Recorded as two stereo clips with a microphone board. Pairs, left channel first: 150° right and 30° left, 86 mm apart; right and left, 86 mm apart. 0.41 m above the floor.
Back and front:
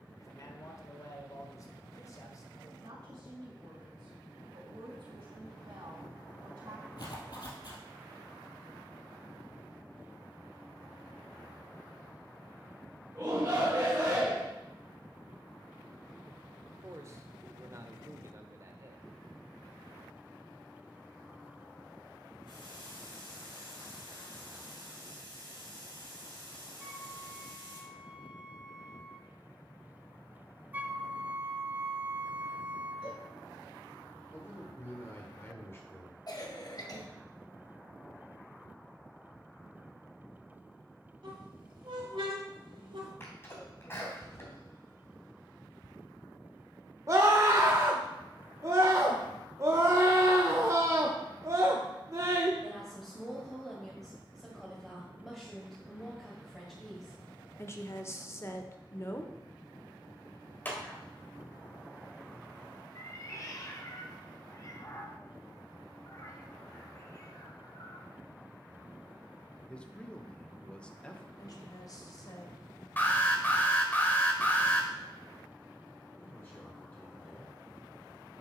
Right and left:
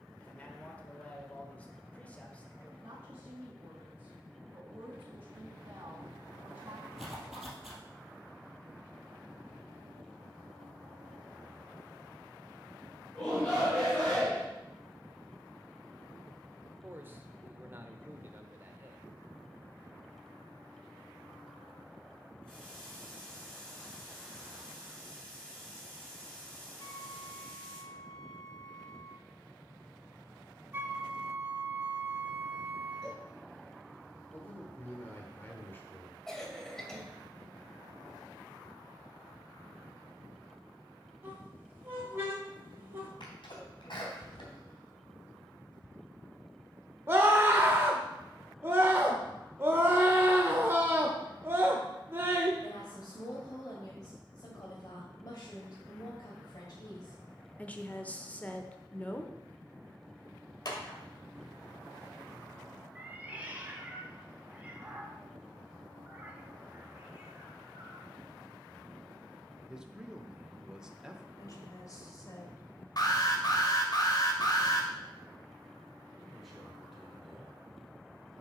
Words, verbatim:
And I'm walking away of all these precepts, not just any words, but words which impel what happens. Of course, we're not included under that head. And she has said no. His real name was Ephraim. And she has said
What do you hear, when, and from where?
0.2 s a man speaking: 155° right, 1.4 m
2.8 s a woman speaking: 30° left, 2.5 m
7.0 s a zipper: 175° left, 2 m
13.2 s a shout: 25° right, 2.5 m
16.8 s a man speaking: 45° left, 0.9 m
22.4 s a running tap: 170° right, 4 m
26.8 s a flute: 50° right, 1.3 m
30.7 s a flute: 70° left, 0.8 m
33.0 s a cowbell: 175° right, 2.5 m
34.3 s a man speaking: 125° right, 1.6 m
36.3 s a cough: 175° right, 1.8 m
41.2 s a squeak: 25° left, 2.5 m
43.2 s a sneeze: 90° right, 3 m
47.1 s a scream: 45° left, 1.0 m
52.6 s a woman speaking: 55° right, 1.7 m
57.6 s a woman speaking: 145° right, 0.9 m
60.6 s a clap: 90° right, 1.7 m
63.0 s a cat meowing: 160° left, 1.2 m
69.7 s a man speaking: 155° left, 0.8 m
71.4 s a woman speaking: 120° right, 1.5 m
73.0 s an alarm: 85° right, 1.4 m
76.2 s a man speaking: straight behind, 1.3 m